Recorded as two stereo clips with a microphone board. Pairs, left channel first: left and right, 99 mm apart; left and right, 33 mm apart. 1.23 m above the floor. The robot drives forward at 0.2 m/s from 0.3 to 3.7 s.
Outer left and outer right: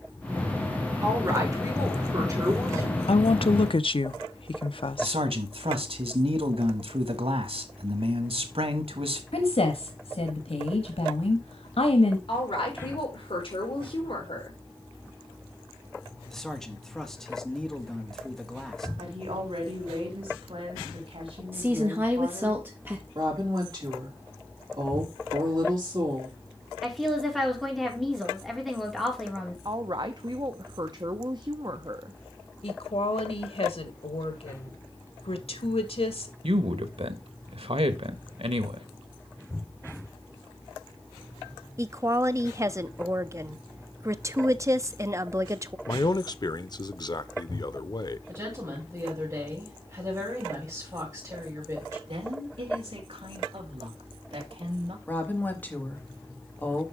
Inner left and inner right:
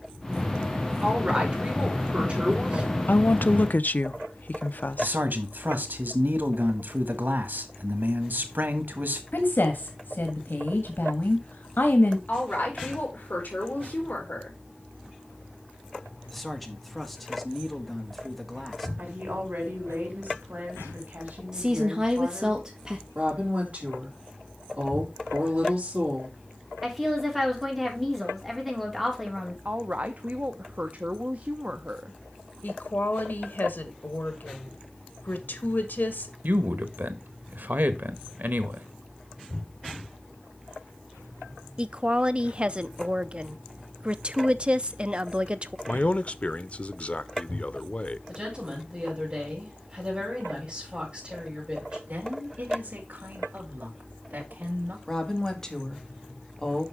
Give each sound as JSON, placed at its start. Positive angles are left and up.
{"t": 1.0, "sound": "a woman speaking", "side_deg": -35, "distance_m": 5.0}
{"t": 3.1, "sound": "a woman speaking", "side_deg": 75, "distance_m": 0.5}
{"t": 5.0, "sound": "a man speaking", "side_deg": -80, "distance_m": 1.5}
{"t": 9.3, "sound": "a woman speaking", "side_deg": 85, "distance_m": 1.5}
{"t": 12.3, "sound": "a woman speaking", "side_deg": 65, "distance_m": 3.5}
{"t": 16.3, "sound": "a man speaking", "side_deg": 5, "distance_m": 1.8}
{"t": 19.0, "sound": "a woman speaking", "side_deg": -70, "distance_m": 3.0}
{"t": 21.5, "sound": "a woman speaking", "side_deg": -20, "distance_m": 1.4}
{"t": 23.1, "sound": "a woman speaking", "side_deg": -40, "distance_m": 3.5}
{"t": 26.8, "sound": "a woman speaking", "side_deg": 0, "distance_m": 3.5}
{"t": 29.6, "sound": "a woman speaking", "side_deg": -45, "distance_m": 0.7}
{"t": 32.6, "sound": "a woman speaking", "side_deg": 80, "distance_m": 1.5}
{"t": 36.4, "sound": "a man speaking", "side_deg": -85, "distance_m": 1.2}
{"t": 41.8, "sound": "a woman speaking", "side_deg": -30, "distance_m": 0.6}
{"t": 45.9, "sound": "a man speaking", "side_deg": 45, "distance_m": 0.6}
{"t": 48.3, "sound": "a woman speaking", "side_deg": -35, "distance_m": 5.0}
{"t": 52.1, "sound": "a woman speaking", "side_deg": -75, "distance_m": 2.5}
{"t": 55.1, "sound": "a woman speaking", "side_deg": 20, "distance_m": 2.0}